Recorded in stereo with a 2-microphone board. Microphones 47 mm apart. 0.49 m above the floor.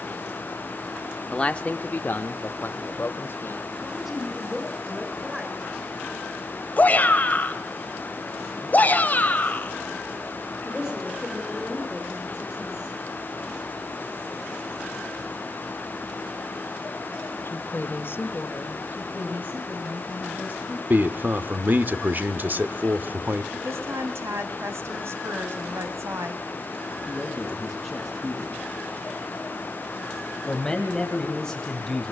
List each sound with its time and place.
1.3 s a man speaking: 20° left (ahead or behind), 0.8 m; by 3.7 s 50° left (ahead or behind), 1.8 m
3.8 s a woman speaking: 10° right (ahead or behind), 4.5 m
6.8 s a shout: 40° left (ahead or behind), 2.5 m
10.7 s a woman speaking: 20° right (ahead or behind), 7 m
17.4 s a woman speaking: 55° left (ahead or behind), 2.0 m
18.9 s a woman speaking: 40° right (ahead or behind), 6.5 m
20.9 s a man speaking: 45° right (ahead or behind), 1.4 m
23.5 s a woman speaking: 70° right (ahead or behind), 3 m
27.1 s a man speaking: centre (ahead or behind), 6.5 m
30.5 s a man speaking: 15° left (ahead or behind), 2.5 m